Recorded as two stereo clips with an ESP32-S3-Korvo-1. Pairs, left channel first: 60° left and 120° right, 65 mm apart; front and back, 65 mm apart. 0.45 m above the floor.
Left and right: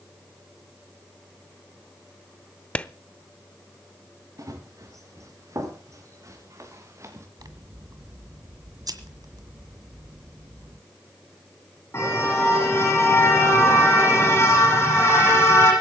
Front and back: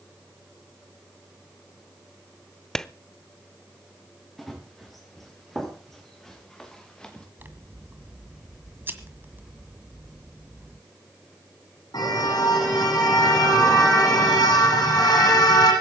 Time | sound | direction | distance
2.8 | a clap | 65° left | 0.5 m
4.4 | running footsteps | 90° right | 5 m
7.4 | scissors | 120° right | 1.8 m
11.9 | a car horn | 10° left | 9.5 m